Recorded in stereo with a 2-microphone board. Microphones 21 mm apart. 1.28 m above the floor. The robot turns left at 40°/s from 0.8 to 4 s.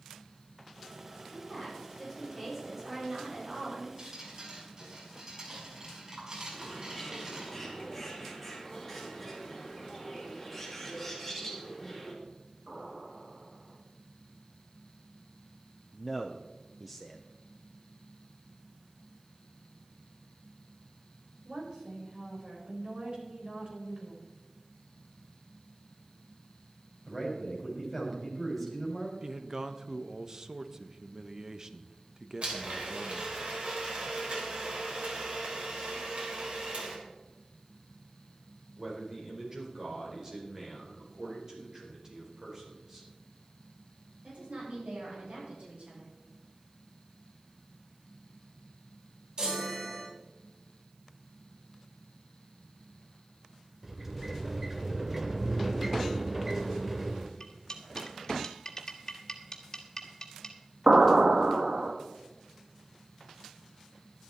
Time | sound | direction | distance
1.3 | a woman speaking | 40° left | 6 m
4.0 | dripping | 30° right (ahead or behind) | 5.5 m
6.5 | a bird | 5° right (ahead or behind) | 4 m
12.7 | an explosion | 40° right (ahead or behind) | 6.5 m
15.9 | a man speaking | 5° right (ahead or behind) | 0.7 m
21.4 | a woman speaking | 50° right (ahead or behind) | 4.5 m
27.1 | a man speaking | 5° right (ahead or behind) | 5 m
29.2 | a man speaking | 30° right (ahead or behind) | 0.9 m
32.4 | a blender | 60° right (ahead or behind) | 3.5 m
38.8 | a man speaking | 35° right (ahead or behind) | 4.5 m
44.2 | a woman speaking | 75° right (ahead or behind) | 7 m
49.4 | a chime | 45° right (ahead or behind) | 6 m
53.8 | a sliding door | 10° right (ahead or behind) | 1.0 m
57.4 | cutlery clinking | 30° left (ahead or behind) | 1.5 m
60.9 | an explosion | 65° right (ahead or behind) | 1.5 m